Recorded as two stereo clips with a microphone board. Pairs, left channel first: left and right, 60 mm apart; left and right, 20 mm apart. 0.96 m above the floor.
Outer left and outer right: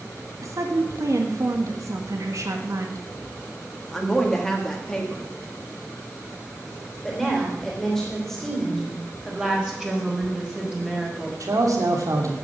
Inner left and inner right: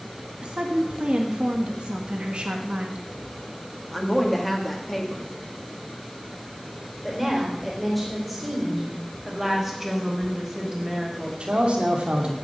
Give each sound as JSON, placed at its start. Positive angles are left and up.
{"t": 0.4, "sound": "a woman speaking", "side_deg": -60, "distance_m": 1.6}
{"t": 3.9, "sound": "a woman speaking", "side_deg": 5, "distance_m": 2.0}
{"t": 7.0, "sound": "a woman speaking", "side_deg": 5, "distance_m": 3.5}
{"t": 9.2, "sound": "a woman speaking", "side_deg": -15, "distance_m": 4.0}
{"t": 11.4, "sound": "a man speaking", "side_deg": -65, "distance_m": 2.5}